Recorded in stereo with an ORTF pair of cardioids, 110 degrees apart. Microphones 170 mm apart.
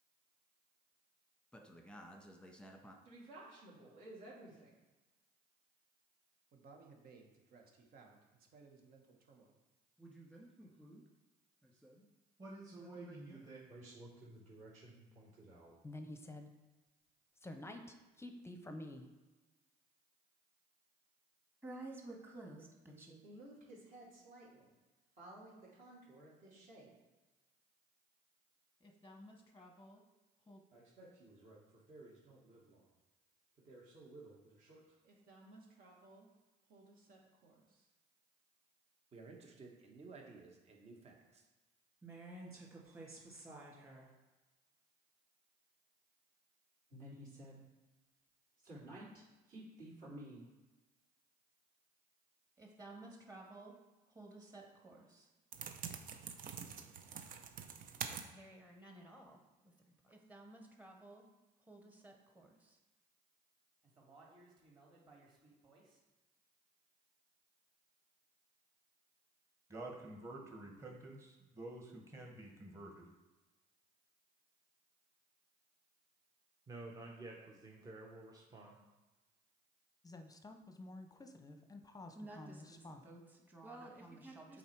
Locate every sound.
1.5 s a man speaking: 5° left, 1.1 m
3.0 s a woman speaking: 60° right, 3 m
6.5 s a man speaking: 60° right, 1.5 m
10.0 s a man speaking: 5° right, 1.6 m
12.4 s a man speaking: 20° right, 1.7 m
13.7 s a man speaking: 50° right, 3.5 m
15.8 s a woman speaking: 15° left, 0.8 m
21.6 s a woman speaking: 15° right, 1.7 m
23.2 s a woman speaking: 50° right, 3 m
28.8 s a woman speaking: 15° left, 0.9 m
30.7 s a man speaking: 45° right, 1.7 m
35.0 s a woman speaking: 60° right, 2 m
39.1 s a man speaking: 40° right, 1.2 m
42.0 s a woman speaking: 15° right, 2.5 m
46.9 s a woman speaking: 55° right, 3.5 m
52.6 s a woman speaking: 20° right, 1.8 m
55.5 s typing on a keyboard: 60° right, 0.7 m
58.3 s a woman speaking: 10° right, 1.1 m
60.1 s a woman speaking: 10° right, 1.2 m
63.8 s a man speaking: 30° right, 3 m
69.7 s a man speaking: 15° right, 1.6 m
76.7 s a man speaking: 20° right, 0.9 m
80.0 s a woman speaking: 20° left, 0.8 m
82.2 s a woman speaking: 10° right, 1.5 m
83.6 s a woman speaking: 10° right, 1.5 m